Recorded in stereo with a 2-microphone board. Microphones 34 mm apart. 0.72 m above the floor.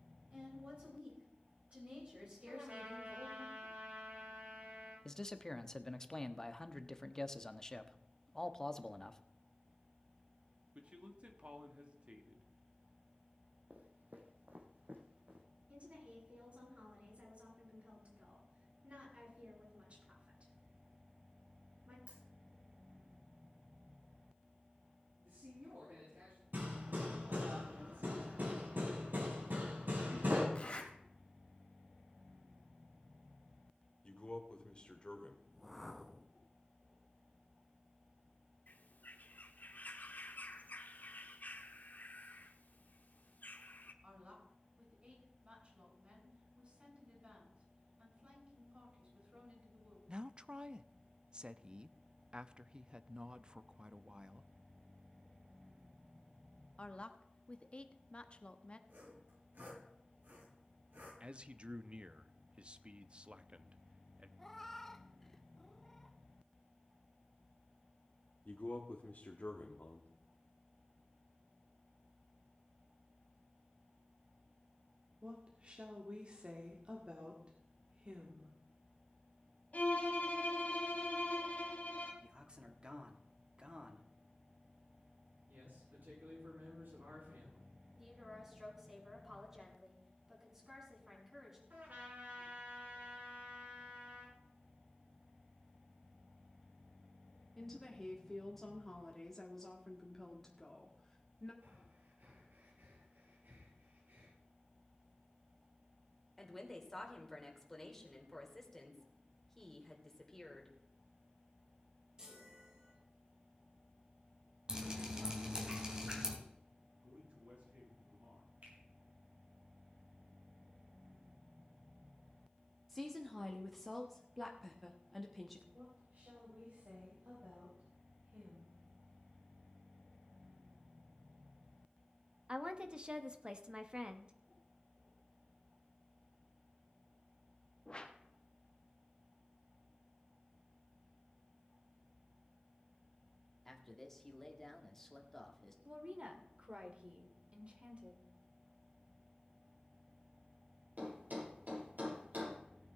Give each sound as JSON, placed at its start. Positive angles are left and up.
{"t": 0.3, "sound": "a woman speaking", "side_deg": -40, "distance_m": 3.5}
{"t": 2.5, "sound": "a trumpet", "side_deg": -55, "distance_m": 6.5}
{"t": 5.0, "sound": "a man speaking", "side_deg": 20, "distance_m": 0.9}
{"t": 10.8, "sound": "a man speaking", "side_deg": -40, "distance_m": 1.6}
{"t": 13.7, "sound": "footsteps", "side_deg": -65, "distance_m": 2.0}
{"t": 15.7, "sound": "a woman speaking", "side_deg": -45, "distance_m": 9.0}
{"t": 22.1, "sound": "a dropped coin", "side_deg": -40, "distance_m": 8.0}
{"t": 25.2, "sound": "a man speaking", "side_deg": -85, "distance_m": 8.5}
{"t": 26.5, "sound": "hammering", "side_deg": -80, "distance_m": 5.0}
{"t": 30.6, "sound": "a zipper", "side_deg": 35, "distance_m": 2.5}
{"t": 34.0, "sound": "a man speaking", "side_deg": 30, "distance_m": 1.9}
{"t": 35.5, "sound": "a whoosh", "side_deg": 0, "distance_m": 1.5}
{"t": 38.7, "sound": "a bird", "side_deg": 60, "distance_m": 1.0}
{"t": 44.0, "sound": "a woman speaking", "side_deg": -35, "distance_m": 7.5}
{"t": 50.1, "sound": "a woman speaking", "side_deg": -30, "distance_m": 0.5}
{"t": 56.8, "sound": "a woman speaking", "side_deg": 40, "distance_m": 0.9}
{"t": 58.9, "sound": "sawing", "side_deg": -75, "distance_m": 9.0}
{"t": 61.2, "sound": "a man speaking", "side_deg": -35, "distance_m": 0.6}
{"t": 64.4, "sound": "a cat meowing", "side_deg": 15, "distance_m": 0.6}
{"t": 68.5, "sound": "a man speaking", "side_deg": 65, "distance_m": 1.2}
{"t": 75.2, "sound": "a woman speaking", "side_deg": -35, "distance_m": 1.7}
{"t": 79.7, "sound": "a violin", "side_deg": 55, "distance_m": 2.0}
{"t": 82.2, "sound": "a man speaking", "side_deg": -30, "distance_m": 1.9}
{"t": 85.5, "sound": "a man speaking", "side_deg": -75, "distance_m": 8.0}
{"t": 88.0, "sound": "a woman speaking", "side_deg": -20, "distance_m": 5.5}
{"t": 91.7, "sound": "a trumpet", "side_deg": -75, "distance_m": 4.0}
{"t": 97.6, "sound": "a woman speaking", "side_deg": 5, "distance_m": 1.7}
{"t": 101.6, "sound": "breathing", "side_deg": -85, "distance_m": 3.5}
{"t": 106.4, "sound": "a woman speaking", "side_deg": 5, "distance_m": 2.5}
{"t": 112.2, "sound": "a chime", "side_deg": -25, "distance_m": 4.0}
{"t": 114.7, "sound": "dripping", "side_deg": -25, "distance_m": 2.5}
{"t": 117.0, "sound": "a man speaking", "side_deg": -60, "distance_m": 7.0}
{"t": 118.6, "sound": "a finger snap", "side_deg": -55, "distance_m": 4.0}
{"t": 122.9, "sound": "a woman speaking", "side_deg": 0, "distance_m": 1.0}
{"t": 125.7, "sound": "a woman speaking", "side_deg": -65, "distance_m": 4.0}
{"t": 132.5, "sound": "a woman speaking", "side_deg": -30, "distance_m": 1.0}
{"t": 137.8, "sound": "a whoosh", "side_deg": 30, "distance_m": 1.4}
{"t": 143.7, "sound": "a man speaking", "side_deg": 15, "distance_m": 1.9}
{"t": 145.8, "sound": "a woman speaking", "side_deg": -40, "distance_m": 1.8}
{"t": 151.0, "sound": "a thud", "side_deg": -65, "distance_m": 7.5}